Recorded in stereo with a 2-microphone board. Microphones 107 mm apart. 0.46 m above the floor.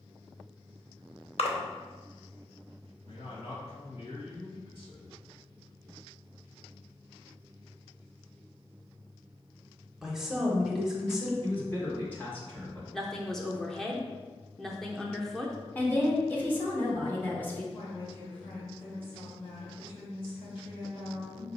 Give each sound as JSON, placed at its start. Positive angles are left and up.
{"t": 1.4, "sound": "a splash", "side_deg": 70, "distance_m": 0.7}
{"t": 3.0, "sound": "a man speaking", "side_deg": 65, "distance_m": 2.0}
{"t": 10.0, "sound": "a woman speaking", "side_deg": -5, "distance_m": 1.0}
{"t": 11.4, "sound": "a man speaking", "side_deg": 20, "distance_m": 1.4}
{"t": 12.9, "sound": "a woman speaking", "side_deg": 5, "distance_m": 0.7}
{"t": 15.8, "sound": "a woman speaking", "side_deg": 20, "distance_m": 1.2}
{"t": 17.7, "sound": "a woman speaking", "side_deg": 60, "distance_m": 1.7}